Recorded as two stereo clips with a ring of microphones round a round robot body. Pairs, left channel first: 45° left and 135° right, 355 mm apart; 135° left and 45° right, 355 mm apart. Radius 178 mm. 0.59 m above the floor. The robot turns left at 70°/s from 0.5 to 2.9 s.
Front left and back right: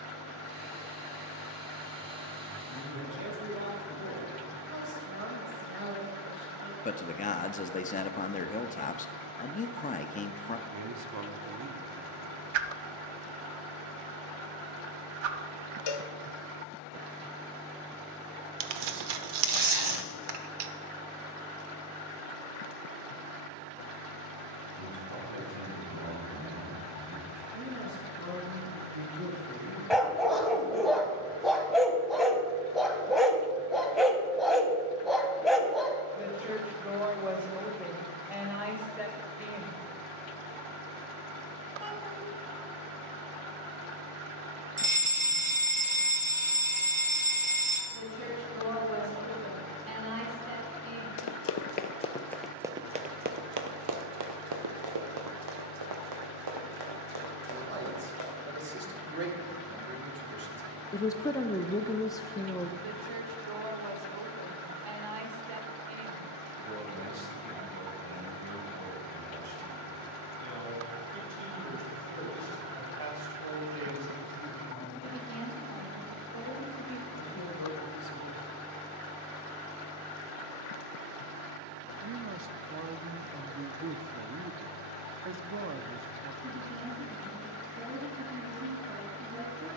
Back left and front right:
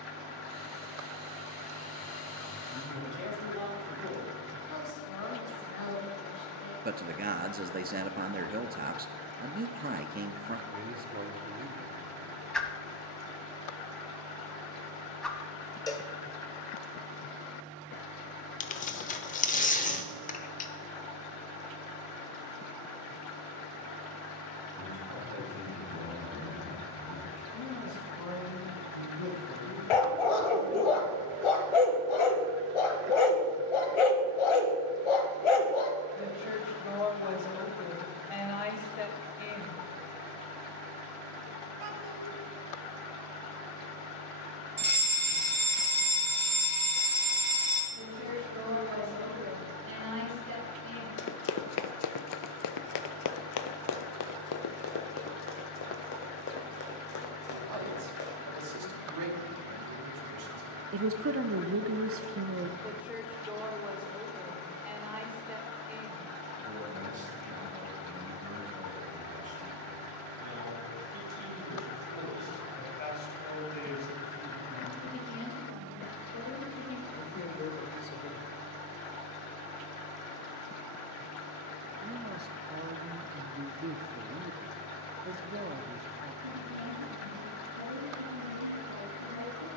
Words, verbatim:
But to the gods, as they sat upon their hilltops, a new cry came from... It was put on a rigorous funeral. The church door was open, and I stepped in. Girl missed the envelope and then heard what pretty much deeper. Now, fifteen years before this time, past twelve days of the funeral. He began to wonder whether he could be... I threw a darker piece of paper. We must pardon and do good for evil, as God is taught. He began to wonder whether he could be redeemed by the blood of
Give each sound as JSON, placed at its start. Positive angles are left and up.
{"t": 2.6, "sound": "a man speaking", "azimuth_deg": -175, "distance_m": 4.0}
{"t": 4.7, "sound": "a woman speaking", "azimuth_deg": 170, "distance_m": 4.0}
{"t": 6.8, "sound": "a man speaking", "azimuth_deg": -5, "distance_m": 0.7}
{"t": 10.7, "sound": "a man speaking", "azimuth_deg": -105, "distance_m": 1.0}
{"t": 12.5, "sound": "a whoosh", "azimuth_deg": -135, "distance_m": 1.0}
{"t": 15.9, "sound": "a cowbell", "azimuth_deg": 55, "distance_m": 1.3}
{"t": 18.6, "sound": "tearing paper", "azimuth_deg": -155, "distance_m": 1.0}
{"t": 24.8, "sound": "a man speaking", "azimuth_deg": 180, "distance_m": 6.5}
{"t": 27.5, "sound": "a man speaking", "azimuth_deg": 175, "distance_m": 6.0}
{"t": 29.9, "sound": "a dog barking", "azimuth_deg": 135, "distance_m": 1.3}
{"t": 36.1, "sound": "a woman speaking", "azimuth_deg": 140, "distance_m": 3.0}
{"t": 41.8, "sound": "a child speaking", "azimuth_deg": -60, "distance_m": 2.5}
{"t": 44.8, "sound": "a fire alarm", "azimuth_deg": -80, "distance_m": 2.0}
{"t": 47.9, "sound": "a woman speaking", "azimuth_deg": -100, "distance_m": 7.0}
{"t": 51.2, "sound": "running footsteps", "azimuth_deg": 80, "distance_m": 0.9}
{"t": 57.5, "sound": "a man speaking", "azimuth_deg": -80, "distance_m": 2.5}
{"t": 60.9, "sound": "a woman speaking", "azimuth_deg": -30, "distance_m": 0.7}
{"t": 62.8, "sound": "a woman speaking", "azimuth_deg": -130, "distance_m": 1.9}
{"t": 66.6, "sound": "a man speaking", "azimuth_deg": -115, "distance_m": 3.5}
{"t": 70.4, "sound": "a man speaking", "azimuth_deg": -95, "distance_m": 6.0}
{"t": 72.8, "sound": "a man speaking", "azimuth_deg": -160, "distance_m": 4.0}
{"t": 75.0, "sound": "a woman speaking", "azimuth_deg": 180, "distance_m": 3.0}
{"t": 77.1, "sound": "a man speaking", "azimuth_deg": 75, "distance_m": 2.0}
{"t": 82.0, "sound": "a man speaking", "azimuth_deg": -95, "distance_m": 0.7}
{"t": 86.4, "sound": "a woman speaking", "azimuth_deg": -70, "distance_m": 7.0}